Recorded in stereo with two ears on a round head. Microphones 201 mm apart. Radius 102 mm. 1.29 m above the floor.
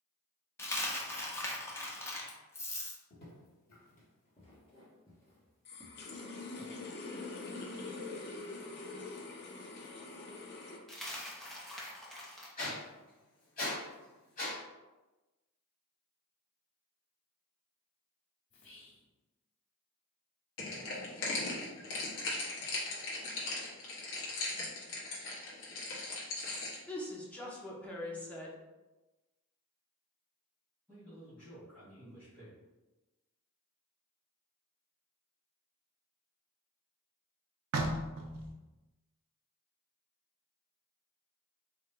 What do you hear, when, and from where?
0.6 s a dropped coin: 10° left (ahead or behind), 0.6 m
3.1 s footsteps: 50° left (ahead or behind), 1.9 m; by 6.7 s 25° right (ahead or behind), 1.4 m
5.7 s a running tap: 50° left (ahead or behind), 0.6 m
10.9 s a dropped coin: centre (ahead or behind), 0.6 m
12.6 s a whoosh: 40° left (ahead or behind), 1.5 m
18.5 s whispering: 60° left (ahead or behind), 0.8 m
20.6 s crushing: 60° left (ahead or behind), 1.1 m
26.9 s a woman speaking: 5° left (ahead or behind), 0.6 m
30.9 s a man speaking: 5° left (ahead or behind), 1.9 m
37.7 s knocking: 65° right (ahead or behind), 0.5 m